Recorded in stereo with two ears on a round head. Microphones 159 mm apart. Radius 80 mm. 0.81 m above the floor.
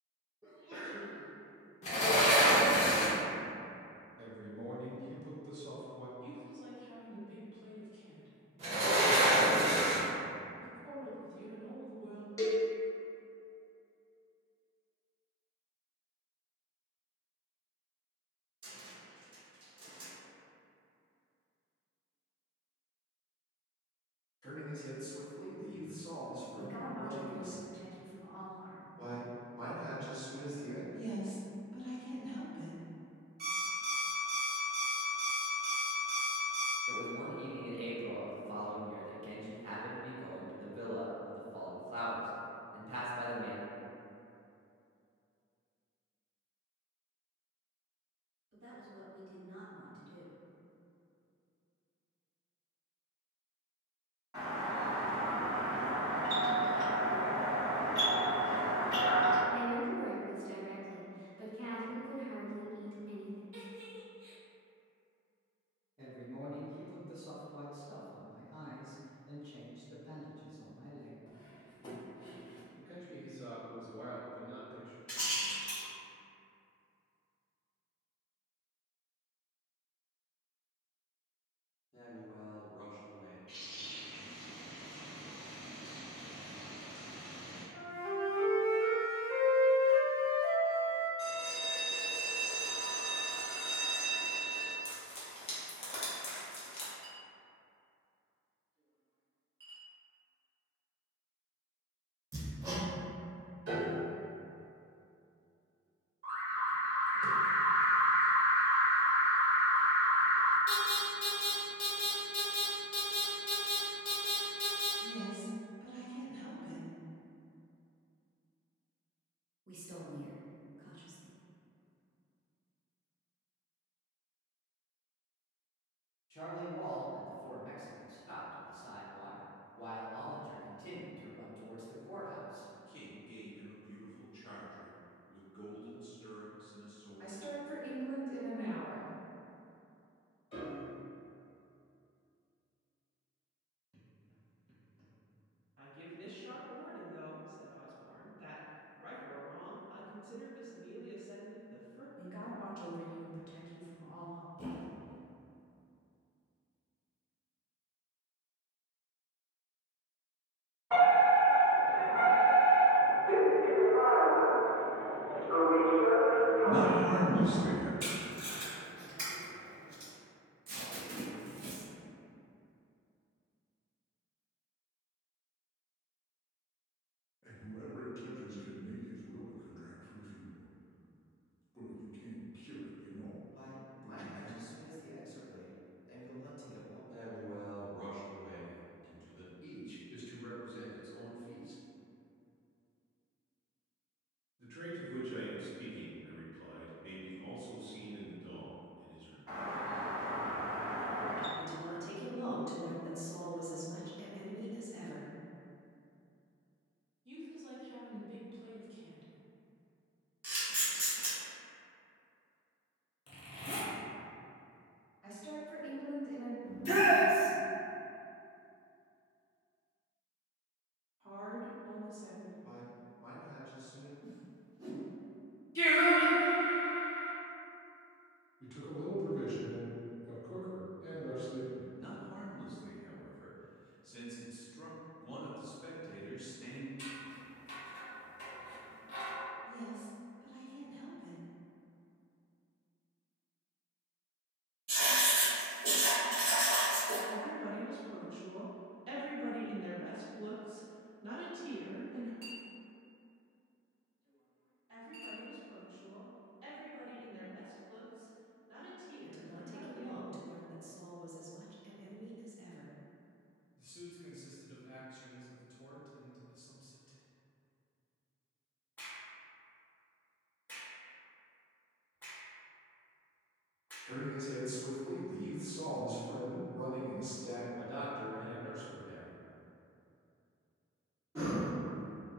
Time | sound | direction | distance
0.4 | a sneeze | 15° right (ahead or behind) | 0.6 m
1.8 | a sliding door | 40° left (ahead or behind) | 0.6 m
4.2 | a man speaking | 65° right (ahead or behind) | 0.7 m
6.2 | a woman speaking | 10° right (ahead or behind) | 1.1 m
8.6 | a sliding door | 40° right (ahead or behind) | 0.8 m
10.6 | a woman speaking | 50° right (ahead or behind) | 1.6 m
12.4 | a cowbell | 20° left (ahead or behind) | 0.5 m
18.6 | a cupboard door | 30° right (ahead or behind) | 0.5 m
24.4 | a man speaking | 20° left (ahead or behind) | 0.9 m
26.6 | a woman speaking | 15° left (ahead or behind) | 1.1 m
29.0 | a man speaking | 25° right (ahead or behind) | 1.5 m
30.9 | a woman speaking | 5° left (ahead or behind) | 0.8 m
33.4 | an alarm clock | 60° right (ahead or behind) | 0.9 m
36.9 | a man speaking | 35° right (ahead or behind) | 0.8 m
48.5 | a woman speaking | 60° right (ahead or behind) | 1.6 m
54.3 | a doorbell | 20° right (ahead or behind) | 1.1 m
59.5 | a woman speaking | 55° right (ahead or behind) | 1.5 m
63.5 | a giggle | 55° right (ahead or behind) | 1.0 m
66.0 | a man speaking | 40° right (ahead or behind) | 1.3 m
71.3 | cutlery clinking | 25° left (ahead or behind) | 0.6 m
72.8 | a man speaking | 10° right (ahead or behind) | 0.8 m
75.1 | a rattle | 5° left (ahead or behind) | 1.1 m
81.9 | a man speaking | 35° left (ahead or behind) | 0.9 m
83.5 | a bird | 5° right (ahead or behind) | 1.6 m
87.7 | a flute | 35° right (ahead or behind) | 0.8 m
91.2 | a bell | centre (ahead or behind) | 0.5 m
94.8 | frying | 35° left (ahead or behind) | 0.7 m
97.0 | a clink | 25° right (ahead or behind) | 0.7 m
102.3 | hammering | 20° right (ahead or behind) | 0.6 m
103.7 | a piano | 70° right (ahead or behind) | 1.2 m
106.2 | an alarm | 45° right (ahead or behind) | 0.6 m
110.7 | an alarm | 35° left (ahead or behind) | 0.8 m
115.0 | a woman speaking | 50° right (ahead or behind) | 1.3 m
119.7 | a woman speaking | 50° right (ahead or behind) | 0.8 m
126.3 | a man speaking | 20° left (ahead or behind) | 0.8 m
132.7 | a man speaking | 30° left (ahead or behind) | 0.6 m
137.2 | a woman speaking | 15° right (ahead or behind) | 1.2 m
140.5 | a piano | 35° left (ahead or behind) | 1.1 m
143.9 | footsteps | 25° right (ahead or behind) | 1.3 m
145.8 | a woman speaking | 55° right (ahead or behind) | 1.8 m
152.2 | a woman speaking | 50° left (ahead or behind) | 0.8 m
154.6 | a thud | 50° left (ahead or behind) | 1.4 m
160.9 | a fire alarm | 15° right (ahead or behind) | 1.8 m
166.7 | a man speaking | centre (ahead or behind) | 0.5 m
168.0 | tape being pulled | 50° right (ahead or behind) | 1.7 m
170.7 | tape being pulled | 55° right (ahead or behind) | 0.8 m
177.4 | a man speaking | 20° left (ahead or behind) | 0.8 m
183.5 | a man speaking | 55° left (ahead or behind) | 0.8 m
187.1 | a man speaking | 20° right (ahead or behind) | 1.6 m
189.6 | a man speaking | 50° left (ahead or behind) | 0.7 m
194.6 | a man speaking | 60° right (ahead or behind) | 1.1 m
199.5 | a doorbell | 25° right (ahead or behind) | 1.0 m
201.6 | a woman speaking | 20° right (ahead or behind) | 0.9 m
207.2 | a woman speaking | 35° right (ahead or behind) | 0.8 m
210.4 | a camera shutter | 10° right (ahead or behind) | 0.6 m
213.3 | a zipper | 30° left (ahead or behind) | 0.6 m
215.2 | a woman speaking | 5° left (ahead or behind) | 1.4 m
216.6 | a shout | 40° left (ahead or behind) | 1.2 m
221.2 | a woman speaking | 35° right (ahead or behind) | 1.3 m
222.6 | a man speaking | 15° left (ahead or behind) | 0.6 m
224.2 | a whoosh | 20° right (ahead or behind) | 0.6 m
225.8 | singing | 15° left (ahead or behind) | 0.8 m
228.6 | a man speaking | centre (ahead or behind) | 1.1 m
231.9 | a man speaking | 5° left (ahead or behind) | 0.6 m
237.0 | scissors | 45° left (ahead or behind) | 0.7 m
239.7 | a woman speaking | 20° right (ahead or behind) | 1.5 m
244.9 | writing | 55° right (ahead or behind) | 1.3 m
247.3 | a woman speaking | 30° right (ahead or behind) | 0.8 m
252.4 | a clink | 60° right (ahead or behind) | 0.9 m
254.9 | a woman speaking | 30° right (ahead or behind) | 1.6 m
259.2 | a woman speaking | 40° right (ahead or behind) | 0.6 m
263.8 | a man speaking | 50° left (ahead or behind) | 0.9 m
269.0 | a crack | 10° left (ahead or behind) | 0.7 m
274.1 | a man speaking | 35° right (ahead or behind) | 1.5 m
277.8 | a man speaking | 20° right (ahead or behind) | 0.9 m
281.4 | breathing | 15° right (ahead or behind) | 1.0 m